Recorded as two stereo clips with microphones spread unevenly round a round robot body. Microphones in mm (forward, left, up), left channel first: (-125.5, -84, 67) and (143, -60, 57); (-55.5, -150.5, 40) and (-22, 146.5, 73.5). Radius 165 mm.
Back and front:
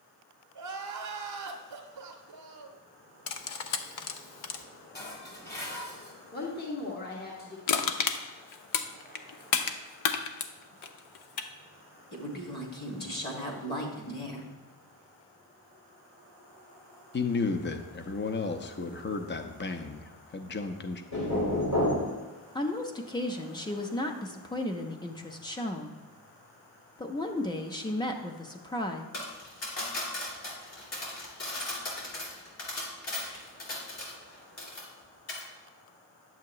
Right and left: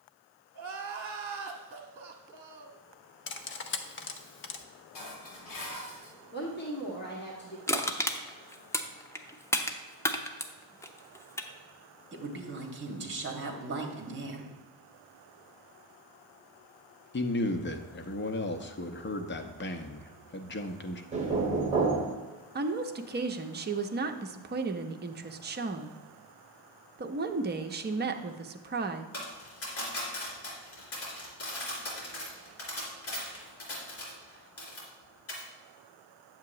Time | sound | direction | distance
0.6 | crying | 40° left | 0.7 m
3.3 | cutlery clinking | 145° right | 0.7 m
5.0 | dishes clattering | 120° right | 2.5 m
6.3 | a woman speaking | 130° right | 1.6 m
7.7 | crushing | 175° right | 0.7 m
12.1 | a woman speaking | 135° left | 1.7 m
17.1 | a man speaking | 130° right | 0.8 m
21.1 | knocking | 155° left | 1.8 m
22.6 | a woman speaking | 120° left | 0.7 m
29.1 | a dropped coin | 145° right | 3 m